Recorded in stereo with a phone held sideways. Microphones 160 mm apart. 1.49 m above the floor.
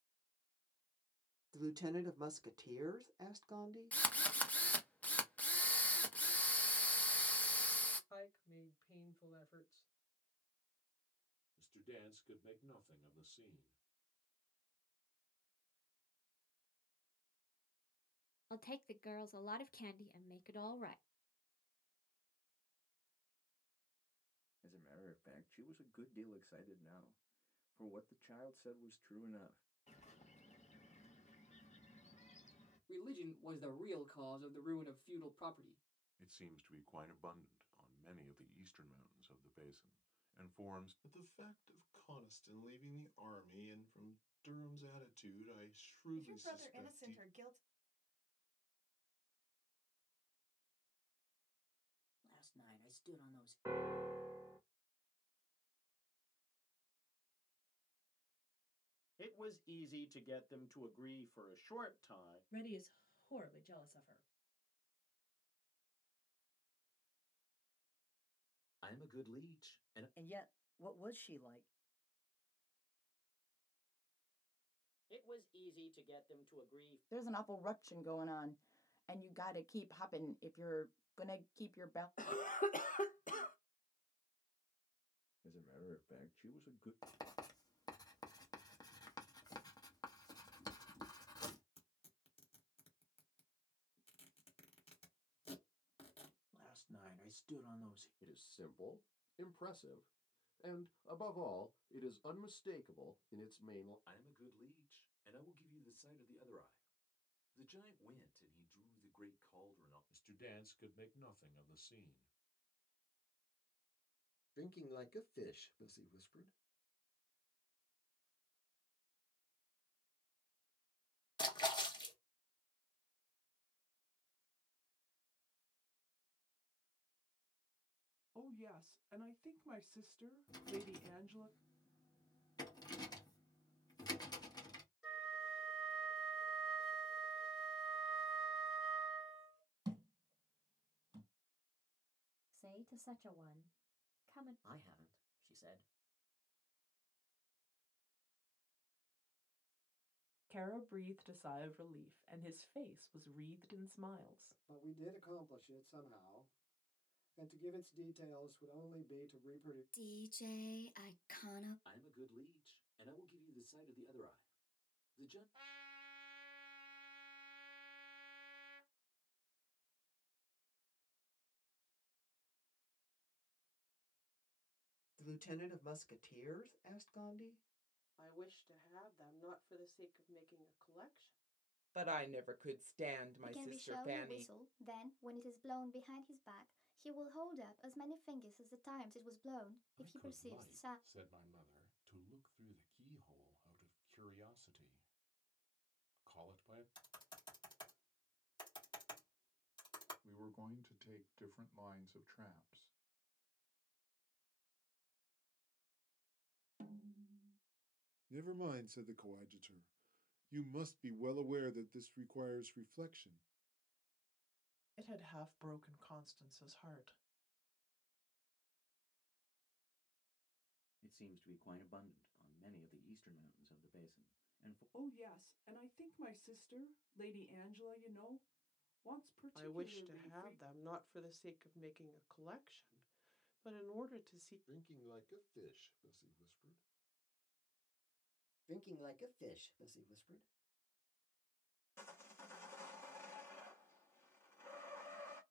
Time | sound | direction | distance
1.5 | a woman speaking | 25° right (ahead or behind) | 0.6 m
3.9 | a drill | 10° left (ahead or behind) | 0.5 m
8.1 | a woman speaking | 20° left (ahead or behind) | 1.0 m
11.6 | a man speaking | 45° left (ahead or behind) | 1.2 m
18.5 | a woman speaking | 70° left (ahead or behind) | 0.5 m
24.6 | a man speaking | 15° left (ahead or behind) | 0.6 m
29.9 | a bird | 45° left (ahead or behind) | 0.7 m
32.9 | a man speaking | 30° left (ahead or behind) | 1.2 m
36.2 | a man speaking | 5° right (ahead or behind) | 0.7 m
41.0 | a man speaking | 45° left (ahead or behind) | 1.3 m
46.2 | a woman speaking | 50° right (ahead or behind) | 1.0 m
52.2 | a man speaking | 25° left (ahead or behind) | 1.1 m
53.6 | a piano | 20° right (ahead or behind) | 1.0 m
59.2 | a man speaking | 20° left (ahead or behind) | 0.7 m
62.5 | a woman speaking | 65° left (ahead or behind) | 1.1 m
68.8 | a man speaking | 25° left (ahead or behind) | 0.9 m
70.2 | a man speaking | 10° left (ahead or behind) | 0.5 m
75.1 | a man speaking | 30° left (ahead or behind) | 0.9 m
77.1 | a woman speaking | 20° left (ahead or behind) | 0.5 m
82.2 | a cough | 55° left (ahead or behind) | 0.6 m
85.4 | a man speaking | 45° left (ahead or behind) | 0.6 m
87.0 | writing | 25° left (ahead or behind) | 0.8 m
91.8 | tearing paper | 40° left (ahead or behind) | 1.1 m
96.5 | a man speaking | 5° left (ahead or behind) | 0.7 m
98.2 | a man speaking | 30° left (ahead or behind) | 0.6 m
104.1 | a man speaking | 10° left (ahead or behind) | 1.5 m
110.1 | a man speaking | 70° left (ahead or behind) | 1.1 m
114.6 | a man speaking | 80° left | 0.8 m
121.4 | a splash | 30° left (ahead or behind) | 0.9 m
128.3 | a woman speaking | 5° right (ahead or behind) | 1.4 m
130.5 | a rattle | 25° left (ahead or behind) | 0.9 m
135.0 | a flute | centre (ahead or behind) | 1.8 m
139.8 | a thud | 25° right (ahead or behind) | 1.7 m
142.5 | a woman speaking | 20° right (ahead or behind) | 0.9 m
144.6 | a man speaking | 20° right (ahead or behind) | 0.8 m
150.5 | a woman speaking | 10° right (ahead or behind) | 1.0 m
154.7 | a man speaking | 35° left (ahead or behind) | 1.4 m
159.9 | a woman speaking | 65° left (ahead or behind) | 0.6 m
161.8 | a man speaking | 35° left (ahead or behind) | 1.5 m
165.5 | a trumpet | 35° right (ahead or behind) | 1.0 m
175.2 | a woman speaking | 55° left (ahead or behind) | 1.2 m
178.2 | a woman speaking | 30° left (ahead or behind) | 1.4 m
181.9 | a woman speaking | 50° right (ahead or behind) | 0.6 m
183.4 | a woman speaking | 5° left (ahead or behind) | 0.7 m
190.0 | a man speaking | 40° right (ahead or behind) | 0.9 m
196.9 | typing on a keyboard | 30° left (ahead or behind) | 1.6 m
200.2 | a man speaking | 15° right (ahead or behind) | 0.8 m
206.8 | a snare drum | 55° right (ahead or behind) | 0.6 m
208.3 | a man speaking | 65° right (ahead or behind) | 0.5 m
215.0 | a woman speaking | centre (ahead or behind) | 1.4 m
221.0 | a man speaking | 60° left (ahead or behind) | 0.6 m
224.9 | a woman speaking | 55° left (ahead or behind) | 1.0 m
229.6 | a woman speaking | centre (ahead or behind) | 0.7 m
234.7 | a man speaking | 30° left (ahead or behind) | 0.9 m
238.7 | a man speaking | 50° left (ahead or behind) | 1.7 m
242.0 | sawing | 15° left (ahead or behind) | 1.0 m